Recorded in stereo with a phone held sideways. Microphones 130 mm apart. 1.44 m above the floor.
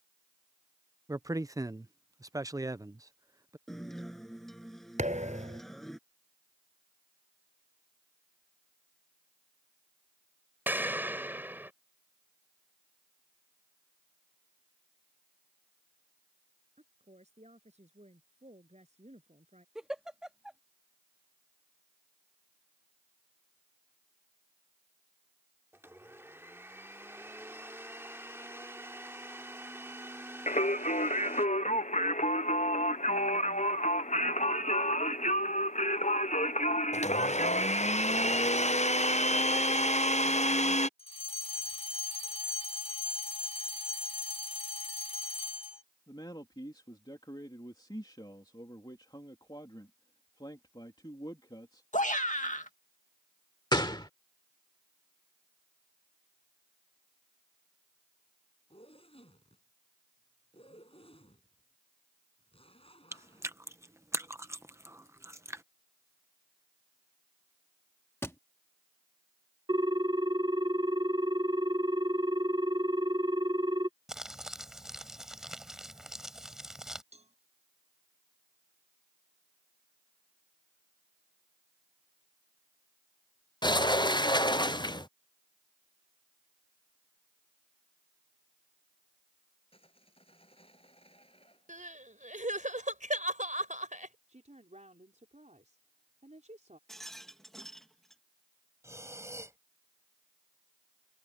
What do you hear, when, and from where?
1.1 s a man speaking: 25° right (ahead or behind)
3.7 s a guitar: centre (ahead or behind)
5.0 s a thud: 65° right (ahead or behind)
10.7 s an explosion: 15° right (ahead or behind)
16.8 s a woman speaking: 55° right (ahead or behind)
19.8 s a giggle: 5° right (ahead or behind)
25.7 s a blender: 20° right (ahead or behind)
30.5 s singing: 65° left (ahead or behind)
36.9 s a blender: 60° left (ahead or behind)
41.0 s a fire alarm: 45° left (ahead or behind)
46.1 s a man speaking: 30° left (ahead or behind)
51.9 s a shout: 70° left (ahead or behind)
53.7 s a gunshot: 35° left (ahead or behind)
58.7 s a zipper: 45° left (ahead or behind)
63.1 s chewing: 20° right (ahead or behind)
68.2 s a thud: 20° left (ahead or behind)
69.7 s a ringtone: 35° right (ahead or behind)
74.1 s crumpling: 5° right (ahead or behind)
77.1 s a cowbell: 55° right (ahead or behind)
83.6 s a sliding door: 35° left (ahead or behind)
89.7 s sawing: 45° left (ahead or behind)
91.7 s crying: 75° right (ahead or behind)
94.3 s a woman speaking: 65° right (ahead or behind)
96.9 s a rattle: 5° left (ahead or behind)
98.8 s breathing: 20° right (ahead or behind)